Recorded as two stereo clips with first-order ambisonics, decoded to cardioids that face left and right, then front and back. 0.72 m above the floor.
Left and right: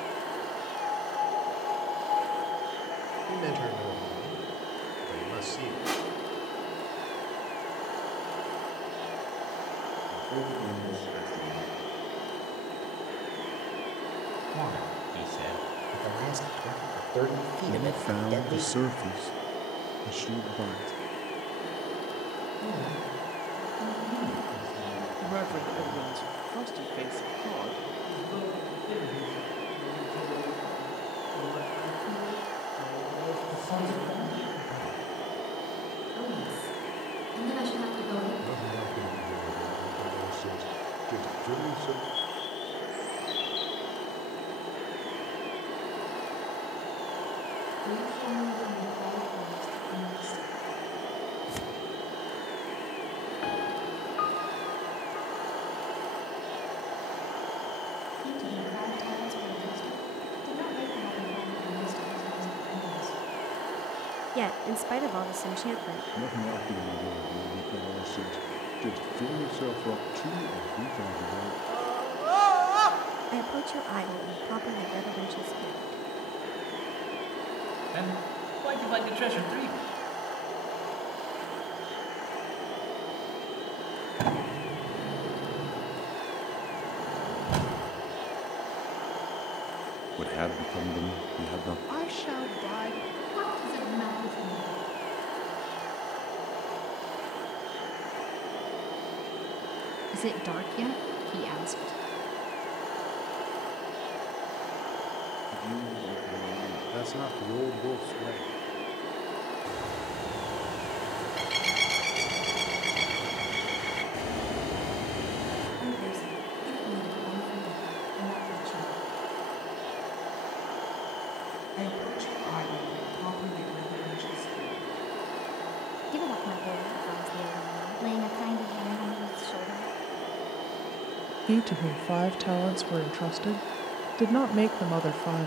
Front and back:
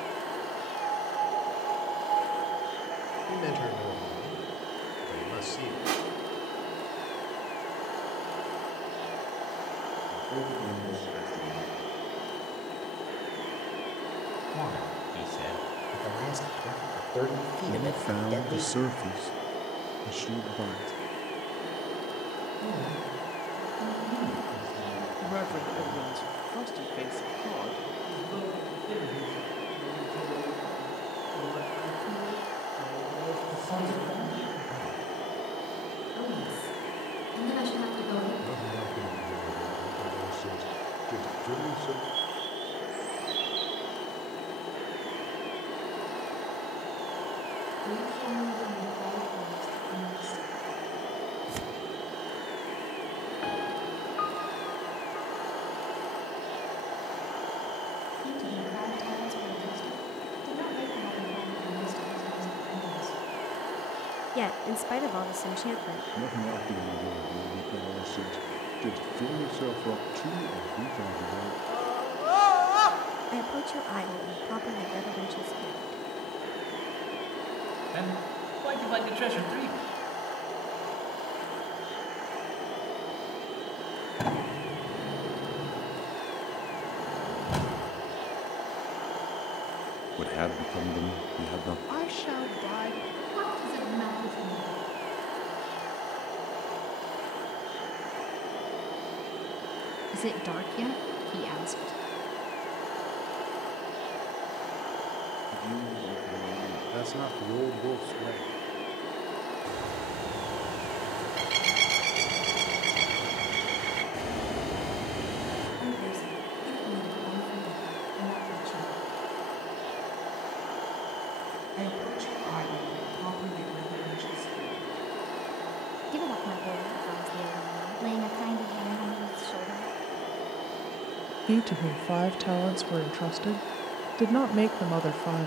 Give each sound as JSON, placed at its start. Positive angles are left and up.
{"t": 0.8, "sound": "a piano", "azimuth_deg": 130, "distance_m": 4.0}
{"t": 3.3, "sound": "a man speaking", "azimuth_deg": -40, "distance_m": 2.5}
{"t": 5.8, "sound": "crushing", "azimuth_deg": -175, "distance_m": 1.8}
{"t": 10.1, "sound": "a man speaking", "azimuth_deg": -100, "distance_m": 10.0}
{"t": 14.5, "sound": "a man speaking", "azimuth_deg": -60, "distance_m": 4.5}
{"t": 15.9, "sound": "a man speaking", "azimuth_deg": -80, "distance_m": 3.0}
{"t": 17.7, "sound": "a man speaking", "azimuth_deg": -120, "distance_m": 0.7}
{"t": 22.6, "sound": "a man speaking", "azimuth_deg": -155, "distance_m": 5.5}
{"t": 25.2, "sound": "a woman speaking", "azimuth_deg": -60, "distance_m": 1.2}
{"t": 28.1, "sound": "a man speaking", "azimuth_deg": 110, "distance_m": 6.0}
{"t": 33.5, "sound": "a woman speaking", "azimuth_deg": 85, "distance_m": 3.0}
{"t": 36.1, "sound": "a woman speaking", "azimuth_deg": -5, "distance_m": 7.5}
{"t": 38.4, "sound": "a man speaking", "azimuth_deg": -75, "distance_m": 2.5}
{"t": 42.0, "sound": "a bird", "azimuth_deg": 145, "distance_m": 2.5}
{"t": 47.9, "sound": "a woman speaking", "azimuth_deg": 90, "distance_m": 7.0}
{"t": 51.5, "sound": "tearing paper", "azimuth_deg": 160, "distance_m": 0.8}
{"t": 53.4, "sound": "a piano", "azimuth_deg": 60, "distance_m": 1.8}
{"t": 58.2, "sound": "a woman speaking", "azimuth_deg": 50, "distance_m": 6.0}
{"t": 64.3, "sound": "a woman speaking", "azimuth_deg": -45, "distance_m": 0.6}
{"t": 66.2, "sound": "a man speaking", "azimuth_deg": 145, "distance_m": 1.1}
{"t": 71.7, "sound": "a scream", "azimuth_deg": -30, "distance_m": 3.0}
{"t": 73.3, "sound": "a woman speaking", "azimuth_deg": -85, "distance_m": 0.8}
{"t": 77.9, "sound": "a man speaking", "azimuth_deg": -130, "distance_m": 4.0}
{"t": 84.2, "sound": "a sliding door", "azimuth_deg": -80, "distance_m": 4.0}
{"t": 90.2, "sound": "a man speaking", "azimuth_deg": 15, "distance_m": 0.6}
{"t": 91.9, "sound": "a woman speaking", "azimuth_deg": 15, "distance_m": 1.1}
{"t": 93.3, "sound": "a woman speaking", "azimuth_deg": 135, "distance_m": 9.0}
{"t": 100.1, "sound": "a woman speaking", "azimuth_deg": -105, "distance_m": 1.0}
{"t": 105.5, "sound": "a man speaking", "azimuth_deg": 30, "distance_m": 1.1}
{"t": 106.9, "sound": "a man speaking", "azimuth_deg": 150, "distance_m": 1.3}
{"t": 109.7, "sound": "a bird", "azimuth_deg": -175, "distance_m": 3.0}
{"t": 114.1, "sound": "a bird", "azimuth_deg": 70, "distance_m": 9.5}
{"t": 115.8, "sound": "a woman speaking", "azimuth_deg": -25, "distance_m": 5.0}
{"t": 121.8, "sound": "a woman speaking", "azimuth_deg": 125, "distance_m": 7.0}
{"t": 126.1, "sound": "a woman speaking", "azimuth_deg": 120, "distance_m": 1.1}
{"t": 131.5, "sound": "a woman speaking", "azimuth_deg": -140, "distance_m": 0.5}